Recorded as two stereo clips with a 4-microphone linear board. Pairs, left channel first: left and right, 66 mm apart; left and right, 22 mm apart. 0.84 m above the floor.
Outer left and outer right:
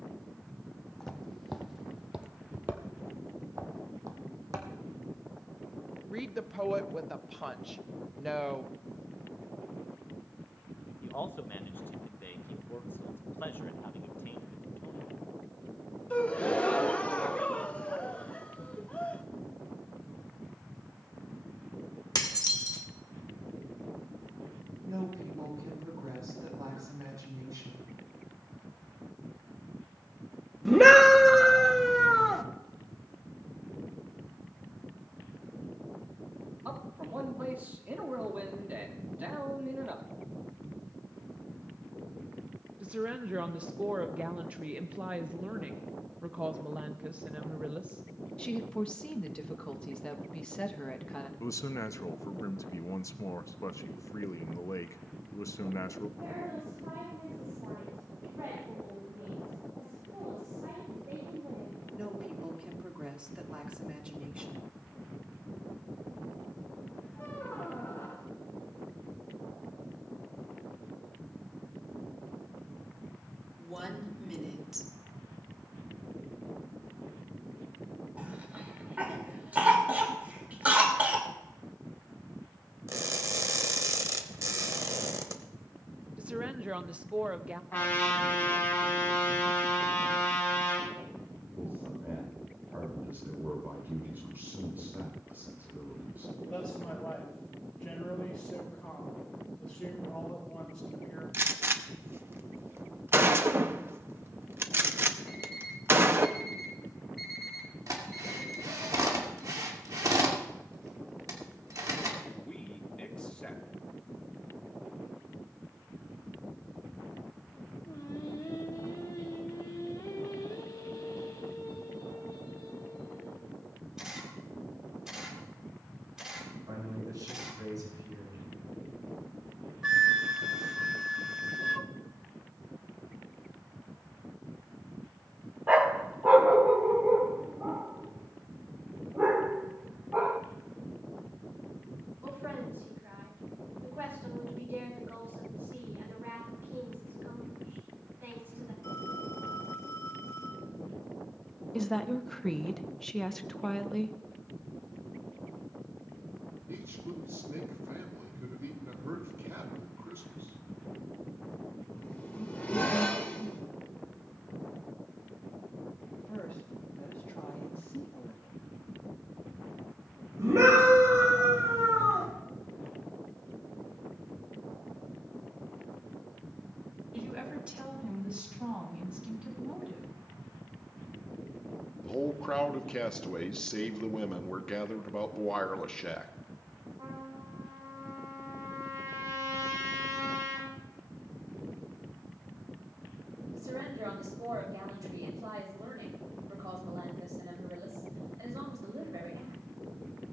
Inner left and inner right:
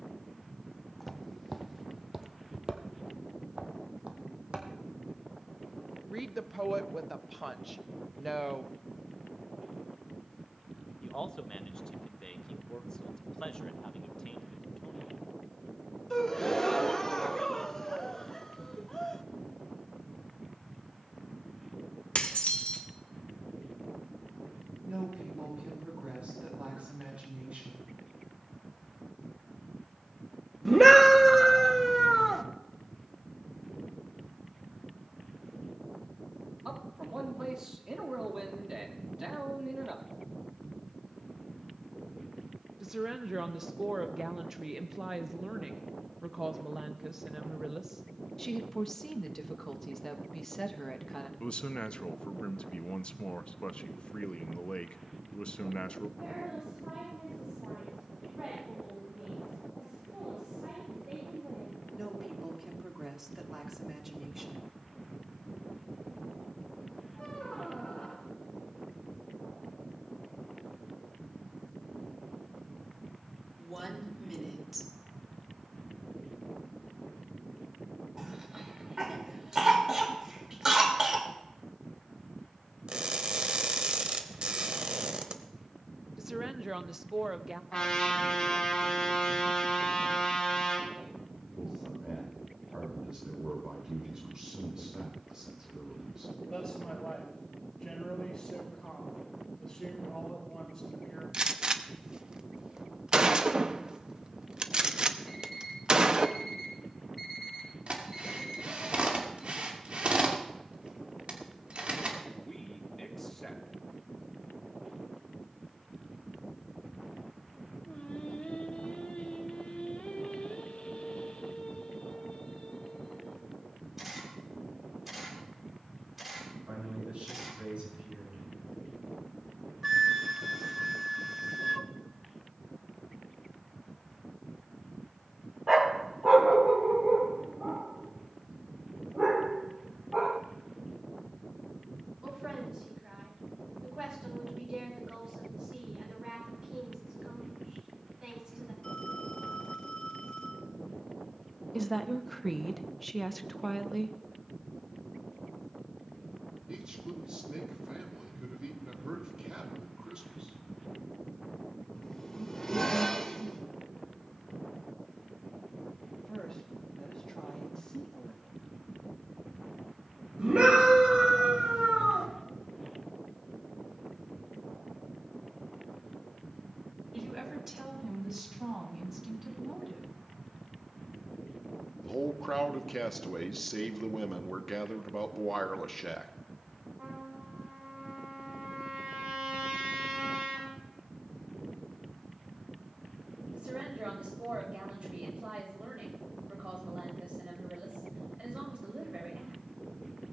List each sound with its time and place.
1.0 s footsteps: 10° left (ahead or behind), 1.6 m; by 4.7 s 55° right (ahead or behind), 1.8 m
6.1 s a woman speaking: 5° right (ahead or behind), 0.5 m
11.0 s a man speaking: 30° left (ahead or behind), 0.6 m
16.1 s a gasp: 20° left (ahead or behind), 0.5 m
22.1 s dishes clattering: 75° left (ahead or behind), 1.1 m
24.9 s a woman speaking: 75° right (ahead or behind), 6 m
30.6 s a scream: centre (ahead or behind), 1.0 m
36.6 s a man speaking: 30° right (ahead or behind), 1.8 m
42.8 s a woman speaking: 20° right (ahead or behind), 0.6 m
48.4 s a woman speaking: 15° left (ahead or behind), 0.9 m
51.4 s a man speaking: 50° left (ahead or behind), 0.6 m
56.2 s a woman speaking: 45° right (ahead or behind), 5.5 m
61.9 s a woman speaking: 15° right (ahead or behind), 1.9 m
67.2 s a squeak: 35° left (ahead or behind), 4.5 m
73.6 s a woman speaking: 5° right (ahead or behind), 2.5 m
78.2 s a cough: 25° right (ahead or behind), 2.5 m
82.9 s crushing: 50° right (ahead or behind), 1.0 m
86.2 s a woman speaking: 20° right (ahead or behind), 0.6 m
87.7 s a trumpet: 35° left (ahead or behind), 5 m
91.6 s a man speaking: 35° right (ahead or behind), 4 m
96.5 s a man speaking: 20° left (ahead or behind), 4 m
101.3 s a gunshot: 40° right (ahead or behind), 0.7 m
105.3 s an alarm clock: centre (ahead or behind), 5 m
107.9 s a drill: 65° right (ahead or behind), 2 m
112.3 s a man speaking: 15° left (ahead or behind), 1.7 m
117.8 s singing: 80° left, 1.6 m
124.0 s a camera shutter: 10° right (ahead or behind), 6 m
126.7 s a man speaking: 70° right (ahead or behind), 8 m
129.8 s a flute: 10° right (ahead or behind), 0.8 m
135.7 s a dog barking: 20° right (ahead or behind), 1.0 m
142.2 s a woman speaking: 35° right (ahead or behind), 6.5 m
148.8 s a phone ringing: 50° left (ahead or behind), 5 m
151.7 s a woman speaking: 5° left (ahead or behind), 0.8 m
156.7 s a man speaking: 40° right (ahead or behind), 2.5 m
161.9 s a zipper: 25° left (ahead or behind), 2 m
166.0 s a woman speaking: 30° left (ahead or behind), 1.5 m
170.4 s a scream: 55° right (ahead or behind), 7 m
177.1 s a woman speaking: 20° right (ahead or behind), 4.5 m
182.0 s a man speaking: 10° left (ahead or behind), 1.1 m
187.0 s a trumpet: 60° right (ahead or behind), 4.5 m
193.5 s a woman speaking: 70° right (ahead or behind), 5 m